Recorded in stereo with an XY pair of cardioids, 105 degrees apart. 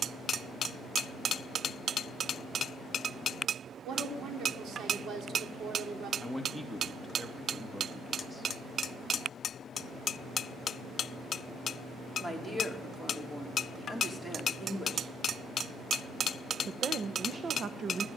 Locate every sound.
3.8 s a woman speaking: 60° right, 5 m
6.2 s a man speaking: 5° right, 2.5 m
12.2 s a woman speaking: 10° right, 5 m
16.7 s a woman speaking: 50° right, 1.2 m